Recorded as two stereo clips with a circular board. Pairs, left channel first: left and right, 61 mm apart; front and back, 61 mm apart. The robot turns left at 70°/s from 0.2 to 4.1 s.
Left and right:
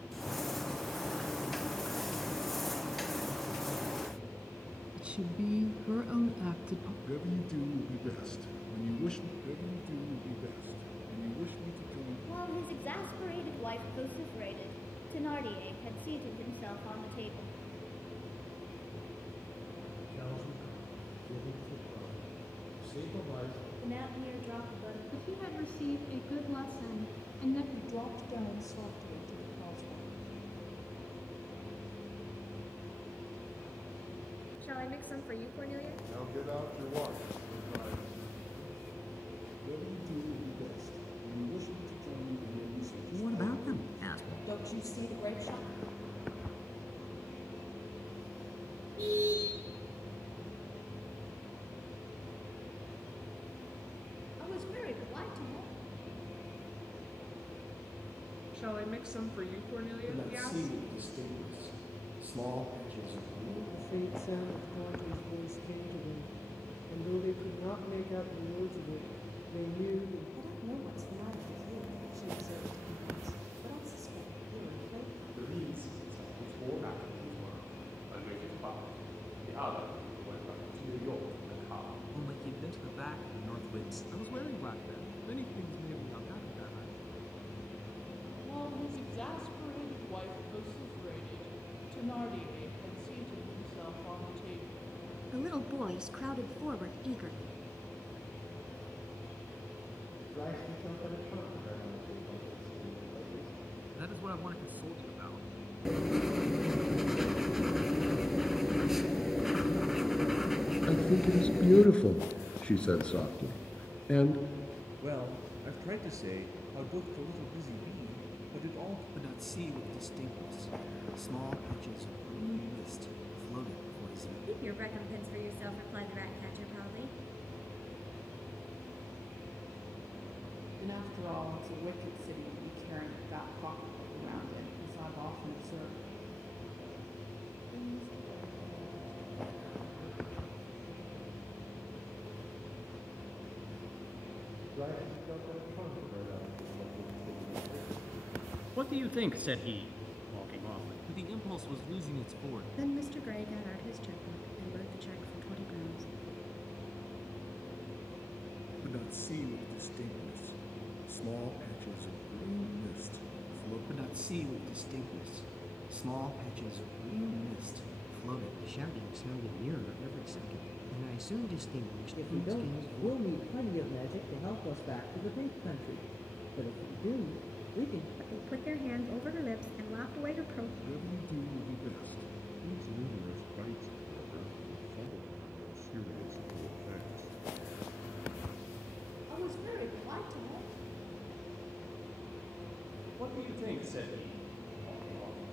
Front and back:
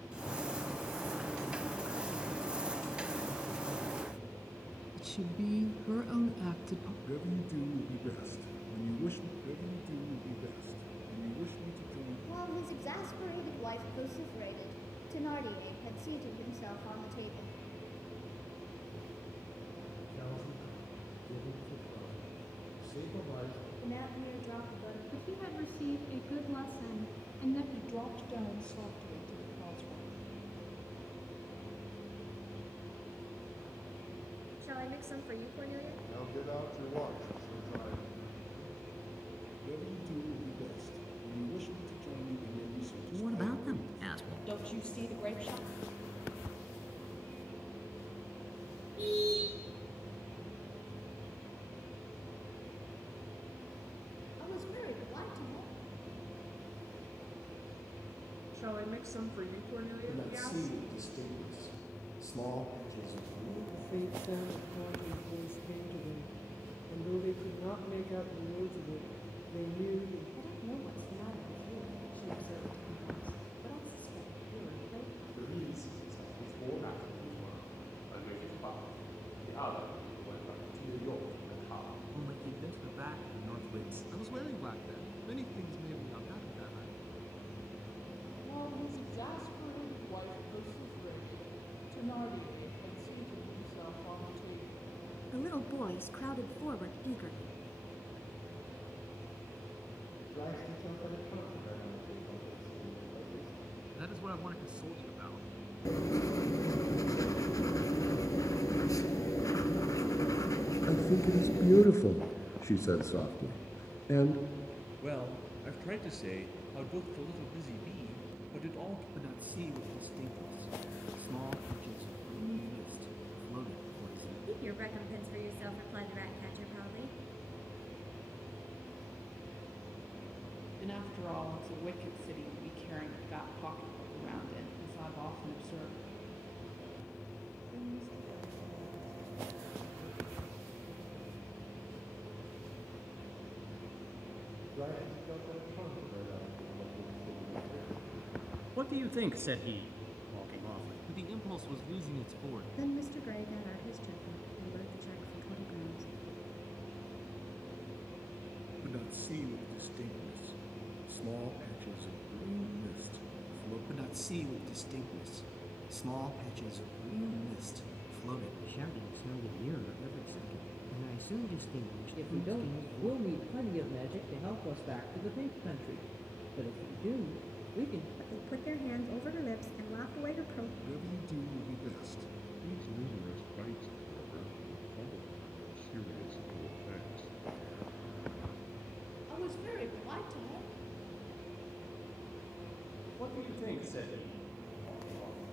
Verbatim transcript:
It should be her own act to... Whatever you do will be best. When you wish me, whatever you do will be best. When you wish me to join... While his exasperated wife vociferated, Thénardier had seated himself on the table. Save a life. And that mere drop of butter. But he had received a good lesson, and then he dropped down softly to the cauldron. Shall I mix some for you, Cornelia? Now get out your water. Whatever you do will be best. When you wish me to join you, then you see. What about them? Ask me. Don't you see the grape shop? Shall I mix some for you, Cornelia? Do not see the statements. Small pictures of the faint sound of Connie's voice came to them, and though they could not make out the words of it, they knew that... I don't know what's the matter with you, she observed to Connie, but I suspect you're afraid. The reason is that his four actions were a British puppet. The other went back to New York in the car. Well, like you've been to the back of the Northwoods. I was wearing black then. Many things may have not happened that night. While his exasperated wife vociferated, Thénardier had seated himself on the table. The little boys crowded forward eagerly. That is what I want to consult you about. I think it is beautiful, she said softly. And? Well, I've tried to say how both the little busy bee, but it all could not see with distinctness. Small patches of green mist floated towards him. Keep your recompense for yourself, replied the rat catcher proudly. And after all, it's a wicked city to be carrying a fat pocketbook around it, as I've often observed. What do you think? Said he, walking off. But the impulse was losing its force. Then Mister Gray got out his checkbook and wrote the check for twenty pounds. Could not see with distinctness. Small patches of green mist floated. Could not see with distinctness. Small patches of green mist floated. The shouting sounded nearer every second, and I soon distinguished. If we don't, we'll need plenty of magic to help us back to the big country. But if we do, we can. They put their hands over her lips and laughed away her protest. Whatever you do will be best. These numerous bites, however, will follow a series of effects. I was very polite to her. What do you think? Said he.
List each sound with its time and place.
5.0 s a woman speaking: 105° right, 1.0 m
7.0 s a man speaking: 15° left, 2 m
9.4 s a man speaking: 140° right, 1.8 m
12.3 s a woman speaking: 30° left, 3 m
20.0 s a man speaking: 10° left, 5 m
23.8 s a woman speaking: 30° right, 4 m
25.1 s a woman speaking: 40° left, 1.9 m
27.7 s a woman speaking: 75° left, 4 m
34.6 s a woman speaking: 150° left, 2.5 m
36.1 s a man speaking: 20° right, 5 m
39.6 s a man speaking: 85° right, 4.5 m
43.1 s a man speaking: 90° left, 1.8 m
44.5 s a woman speaking: 75° left, 4 m
49.0 s a car horn: 115° right, 8 m
54.4 s a woman speaking: 10° left, 3.5 m
58.5 s a woman speaking: 165° right, 2.5 m
60.1 s a man speaking: 25° right, 6.5 m
63.7 s a woman speaking: 50° left, 3.5 m
70.4 s a woman speaking: 65° right, 5.5 m
75.4 s a man speaking: 35° right, 9 m
82.1 s a man speaking: straight behind, 1.9 m
84.1 s a man speaking: 85° left, 1.3 m
88.5 s a woman speaking: 10° left, 4 m
95.3 s a woman speaking: 20° right, 1.5 m
100.2 s a man speaking: 10° left, 6.5 m
103.9 s a man speaking: 120° right, 1.2 m
105.8 s writing: 5° right, 1.3 m
110.9 s a man speaking: 20° left, 2.5 m
115.0 s a man speaking: 95° right, 2.5 m
119.2 s a man speaking: 170° left, 1.1 m
124.5 s a woman speaking: 135° right, 2.5 m
130.8 s a woman speaking: 75° right, 3.5 m
137.7 s a woman speaking: 140° left, 4 m
144.6 s a man speaking: 120° right, 5.5 m
148.8 s a man speaking: 150° right, 1.6 m
151.1 s a man speaking: 145° right, 1.2 m
152.8 s a woman speaking: 5° left, 2 m
158.8 s a man speaking: 130° left, 1.7 m
163.9 s a man speaking: 105° right, 1.7 m
168.6 s a man speaking: 15° right, 1.4 m
172.2 s a woman speaking: 120° left, 2 m
178.2 s a woman speaking: 20° right, 2 m
180.8 s a man speaking: 100° left, 1.7 m
182.6 s a man speaking: 65° right, 2.5 m
189.3 s a woman speaking: 80° right, 3.5 m
193.2 s a man speaking: 45° right, 7 m